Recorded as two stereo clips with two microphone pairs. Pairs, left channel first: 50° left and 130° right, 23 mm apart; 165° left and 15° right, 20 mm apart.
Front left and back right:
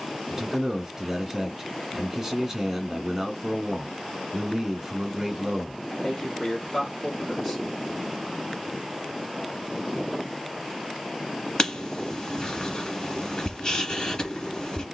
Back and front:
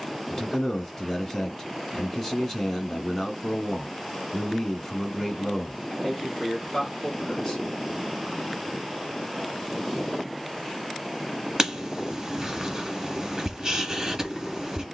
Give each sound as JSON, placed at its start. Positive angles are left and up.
{"t": 0.3, "sound": "a man speaking", "azimuth_deg": -175, "distance_m": 1.7}
{"t": 5.9, "sound": "a man speaking", "azimuth_deg": 115, "distance_m": 1.4}
{"t": 11.6, "sound": "writing", "azimuth_deg": 35, "distance_m": 1.4}